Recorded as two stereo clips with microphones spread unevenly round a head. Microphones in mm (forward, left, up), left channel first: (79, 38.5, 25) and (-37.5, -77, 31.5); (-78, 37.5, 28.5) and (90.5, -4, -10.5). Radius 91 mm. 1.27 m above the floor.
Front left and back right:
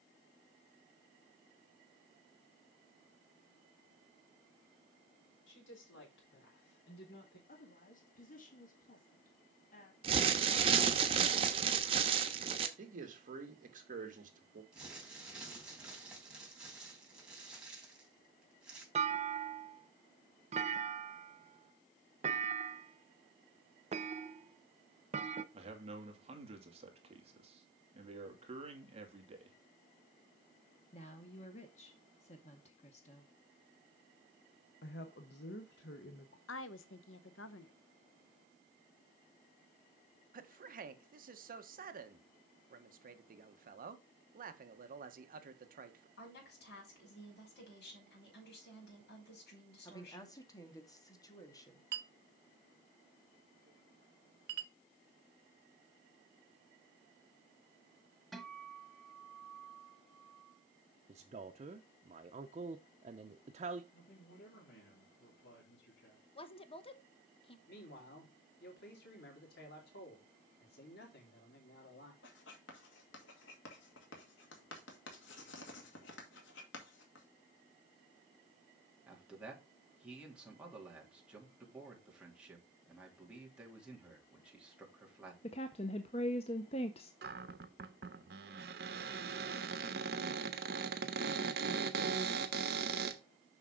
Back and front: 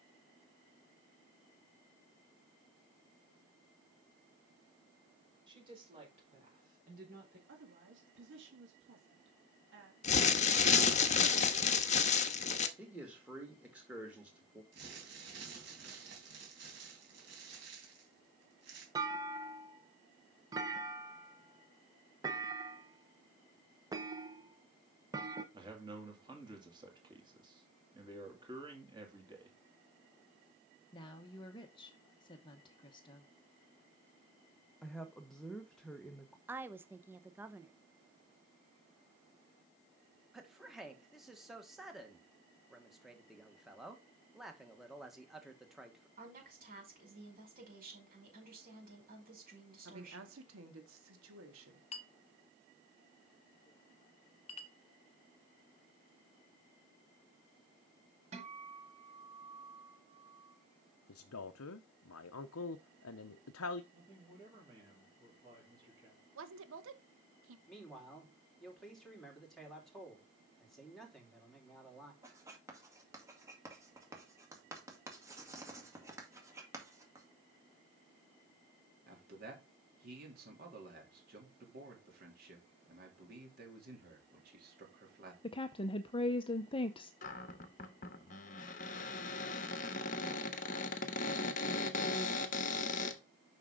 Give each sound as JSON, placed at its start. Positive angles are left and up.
{"t": 5.5, "sound": "a woman speaking", "azimuth_deg": 50, "distance_m": 4.5}
{"t": 7.5, "sound": "a woman speaking", "azimuth_deg": 5, "distance_m": 1.7}
{"t": 10.0, "sound": "crumpling", "azimuth_deg": 175, "distance_m": 0.8}
{"t": 12.8, "sound": "a man speaking", "azimuth_deg": -95, "distance_m": 2.5}
{"t": 14.7, "sound": "crumpling", "azimuth_deg": -50, "distance_m": 3.5}
{"t": 18.9, "sound": "a clunk", "azimuth_deg": -85, "distance_m": 0.8}
{"t": 25.5, "sound": "a man speaking", "azimuth_deg": -80, "distance_m": 2.5}
{"t": 30.9, "sound": "a woman speaking", "azimuth_deg": 100, "distance_m": 0.8}
{"t": 34.8, "sound": "a woman speaking", "azimuth_deg": 80, "distance_m": 0.9}
{"t": 36.5, "sound": "a woman speaking", "azimuth_deg": 65, "distance_m": 0.7}
{"t": 40.3, "sound": "a man speaking", "azimuth_deg": -100, "distance_m": 1.2}
{"t": 46.2, "sound": "a woman speaking", "azimuth_deg": 25, "distance_m": 5.0}
{"t": 49.9, "sound": "a woman speaking", "azimuth_deg": -25, "distance_m": 2.0}
{"t": 51.9, "sound": "a clink", "azimuth_deg": -150, "distance_m": 0.7}
{"t": 58.3, "sound": "a guitar", "azimuth_deg": -50, "distance_m": 1.2}
{"t": 61.1, "sound": "a man speaking", "azimuth_deg": 165, "distance_m": 0.5}
{"t": 63.9, "sound": "a man speaking", "azimuth_deg": 50, "distance_m": 3.5}
{"t": 66.3, "sound": "a woman speaking", "azimuth_deg": -15, "distance_m": 1.1}
{"t": 67.7, "sound": "a man speaking", "azimuth_deg": 75, "distance_m": 3.0}
{"t": 72.2, "sound": "writing", "azimuth_deg": 60, "distance_m": 2.0}
{"t": 79.1, "sound": "a man speaking", "azimuth_deg": -50, "distance_m": 3.0}
{"t": 85.4, "sound": "a woman speaking", "azimuth_deg": 105, "distance_m": 0.5}
{"t": 87.2, "sound": "a cupboard door", "azimuth_deg": -165, "distance_m": 0.8}